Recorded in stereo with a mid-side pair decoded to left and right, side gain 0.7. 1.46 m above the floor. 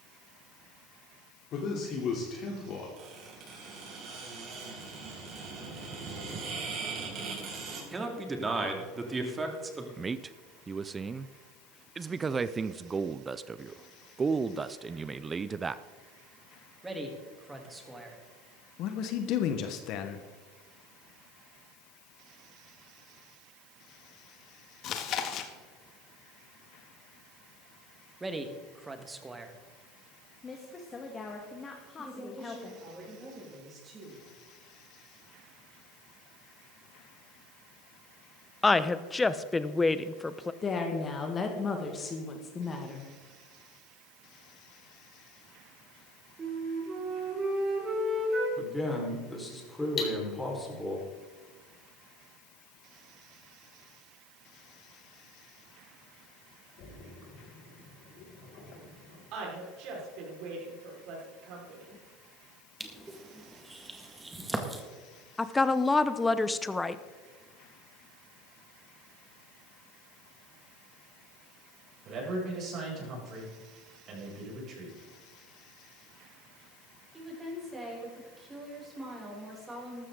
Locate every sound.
1.5 s a man speaking: 50° left, 3 m
3.0 s a squeak: 50° right, 6.5 m
7.9 s a man speaking: 20° right, 2.5 m
10.0 s a man speaking: 25° right, 0.5 m
16.8 s a man speaking: 10° right, 3 m
18.8 s a man speaking: 55° left, 1.3 m
24.8 s chewing: 50° left, 1.6 m
28.2 s a man speaking: 15° right, 1.7 m
30.4 s a woman speaking: 25° left, 1.9 m
32.0 s a woman speaking: 15° right, 7.5 m
38.6 s a woman speaking: 15° left, 0.8 m
40.6 s a woman speaking: 30° left, 1.9 m
46.4 s a flute: 30° right, 5 m
48.6 s a man speaking: 10° left, 4.5 m
50.0 s cutlery clinking: 30° left, 3.5 m
56.8 s a splash: 60° left, 6 m
59.3 s a woman speaking: 60° right, 5 m
62.8 s crushing: 10° right, 1.9 m
65.4 s a woman speaking: 15° left, 0.9 m
72.0 s a man speaking: 45° right, 7.5 m
77.1 s a woman speaking: 15° right, 7 m